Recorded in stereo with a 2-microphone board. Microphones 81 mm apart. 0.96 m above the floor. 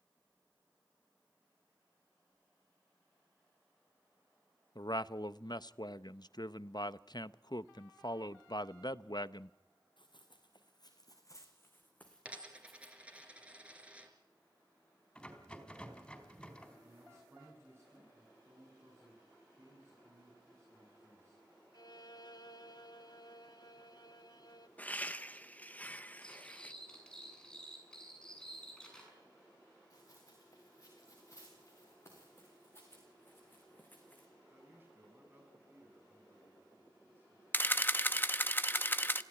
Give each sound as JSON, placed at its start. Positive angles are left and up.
{"t": 4.8, "sound": "a man speaking", "side_deg": 55, "distance_m": 0.6}
{"t": 10.0, "sound": "running footsteps", "side_deg": 70, "distance_m": 3.5}
{"t": 12.2, "sound": "a dropped coin", "side_deg": -15, "distance_m": 3.0}
{"t": 15.2, "sound": "a rattle", "side_deg": 10, "distance_m": 3.5}
{"t": 16.8, "sound": "a man speaking", "side_deg": -30, "distance_m": 7.0}
{"t": 21.7, "sound": "a violin", "side_deg": 60, "distance_m": 1.8}
{"t": 24.8, "sound": "laughter", "side_deg": 20, "distance_m": 0.9}
{"t": 26.2, "sound": "cutlery clinking", "side_deg": 10, "distance_m": 7.0}
{"t": 29.9, "sound": "running footsteps", "side_deg": 45, "distance_m": 8.0}
{"t": 34.5, "sound": "a man speaking", "side_deg": -25, "distance_m": 6.5}
{"t": 37.5, "sound": "a camera shutter", "side_deg": 25, "distance_m": 0.8}